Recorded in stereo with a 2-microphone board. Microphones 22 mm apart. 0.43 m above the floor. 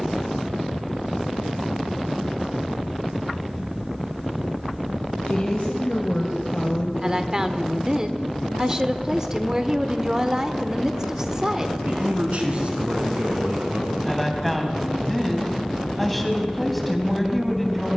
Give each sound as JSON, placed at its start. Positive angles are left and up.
{"t": 5.3, "sound": "a woman speaking", "side_deg": 45, "distance_m": 2.5}
{"t": 7.0, "sound": "a woman speaking", "side_deg": -25, "distance_m": 1.3}
{"t": 11.8, "sound": "a man speaking", "side_deg": -60, "distance_m": 4.0}
{"t": 14.1, "sound": "a woman speaking", "side_deg": 5, "distance_m": 3.5}